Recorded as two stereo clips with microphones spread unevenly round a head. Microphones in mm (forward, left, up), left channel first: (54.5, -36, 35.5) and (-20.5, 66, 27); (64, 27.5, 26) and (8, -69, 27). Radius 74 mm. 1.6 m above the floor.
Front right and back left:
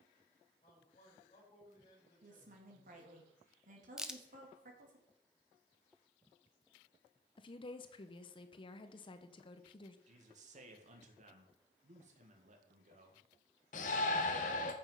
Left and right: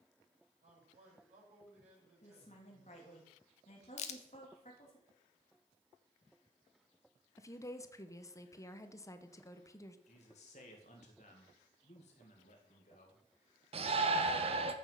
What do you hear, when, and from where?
0.6 s a man speaking: 110° right, 8.5 m
2.2 s a woman speaking: 105° left, 3 m
4.0 s a crack: 40° left, 1.1 m
7.4 s a woman speaking: 5° right, 1.0 m
10.1 s a man speaking: 100° left, 2 m
13.7 s a shout: 85° right, 1.8 m